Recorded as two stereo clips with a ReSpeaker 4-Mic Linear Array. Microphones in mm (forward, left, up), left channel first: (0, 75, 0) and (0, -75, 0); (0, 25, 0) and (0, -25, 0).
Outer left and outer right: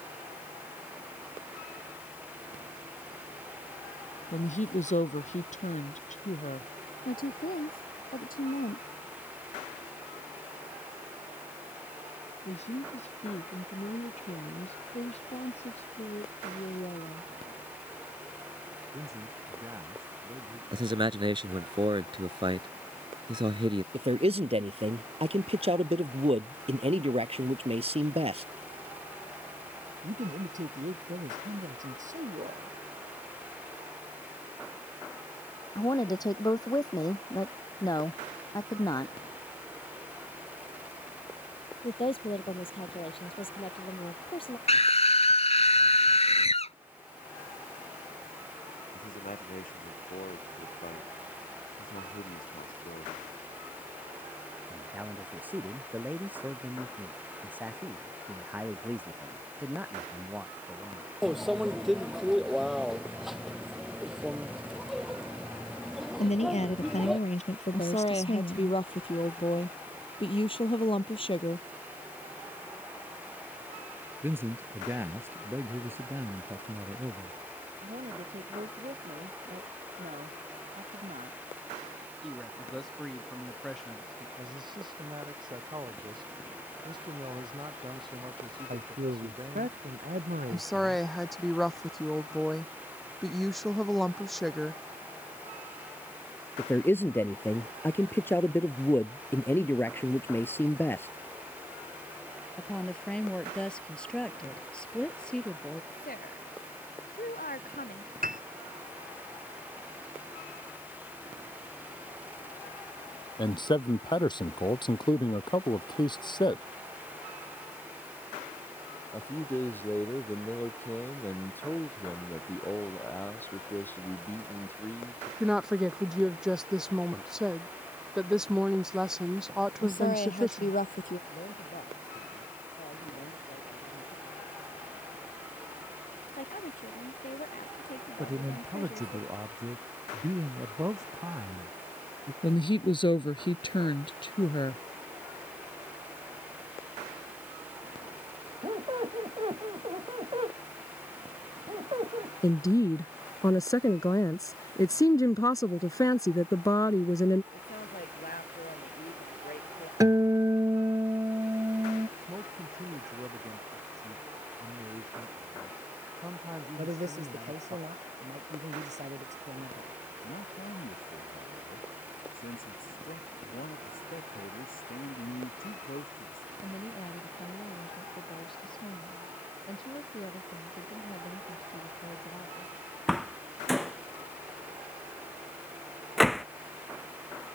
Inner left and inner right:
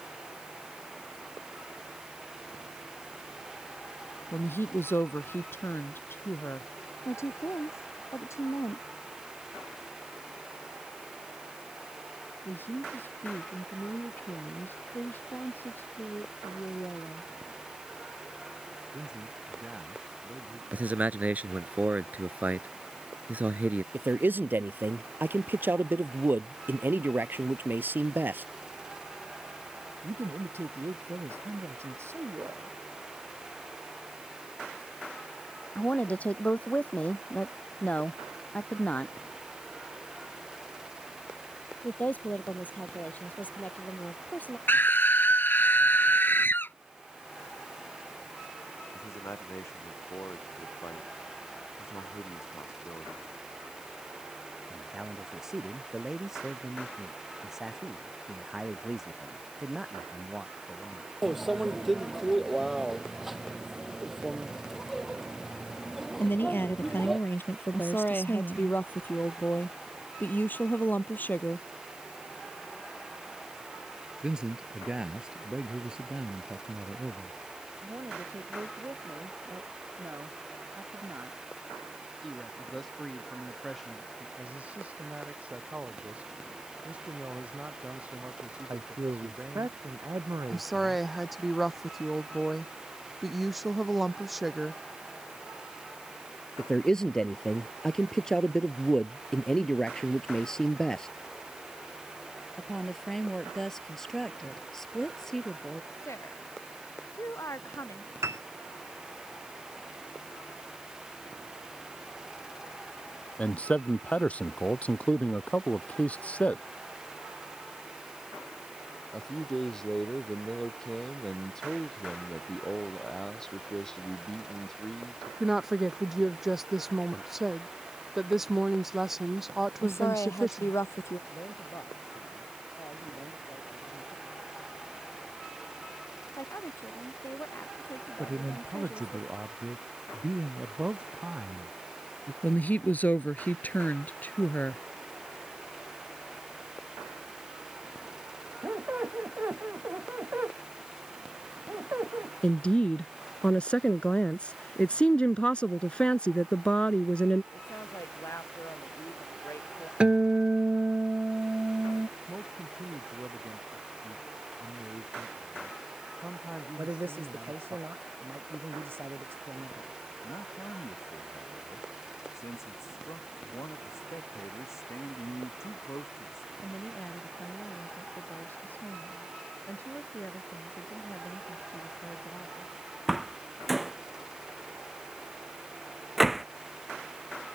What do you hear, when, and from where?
4.3 s a woman speaking: 55° left (ahead or behind)
7.0 s a woman speaking: 75° left (ahead or behind)
12.4 s a woman speaking: 45° left (ahead or behind)
18.9 s a man speaking: 20° right (ahead or behind)
20.7 s a man speaking: 35° right (ahead or behind)
23.9 s a man speaking: 45° right (ahead or behind)
30.0 s a man speaking: 60° right (ahead or behind)
35.8 s a woman speaking: 25° left (ahead or behind)
41.8 s a woman speaking: 40° left (ahead or behind)
44.7 s a scream: 45° left (ahead or behind)
48.9 s a man speaking: 70° left (ahead or behind)
54.7 s a man speaking: 10° right (ahead or behind)
61.2 s a microwave: centre (ahead or behind)
66.2 s a woman speaking: 50° left (ahead or behind)
67.7 s a woman speaking: 40° left (ahead or behind)
74.2 s a man speaking: 15° right (ahead or behind)
77.8 s a woman speaking: 55° right (ahead or behind)
82.2 s a man speaking: 5° left (ahead or behind)
84.4 s a man speaking: 30° right (ahead or behind)
88.7 s a man speaking: 75° right (ahead or behind)
90.5 s a woman speaking: centre (ahead or behind)
96.6 s a man speaking: 15° left (ahead or behind)
102.6 s a woman speaking: 5° left (ahead or behind)
105.9 s a woman speaking: 80° left
108.2 s a piano: 80° right
113.4 s a man speaking: 30° left (ahead or behind)
119.1 s a man speaking: 15° left (ahead or behind)
125.4 s a woman speaking: 5° right (ahead or behind)
129.8 s a woman speaking: 70° left (ahead or behind)
131.3 s a man speaking: 70° left (ahead or behind)
136.4 s a woman speaking: 65° left (ahead or behind)
138.2 s a man speaking: 20° right (ahead or behind)
142.4 s a woman speaking: 35° left (ahead or behind)
148.6 s a squeak: 35° right (ahead or behind)
152.4 s a woman speaking: 25° left (ahead or behind)
157.5 s a woman speaking: 80° left
160.0 s a guitar: 25° right (ahead or behind)
162.2 s a man speaking: 20° right (ahead or behind)
166.8 s a man speaking: 55° right (ahead or behind)
170.2 s a man speaking: 80° left
176.6 s a woman speaking: 35° left (ahead or behind)
183.1 s a door slam: centre (ahead or behind)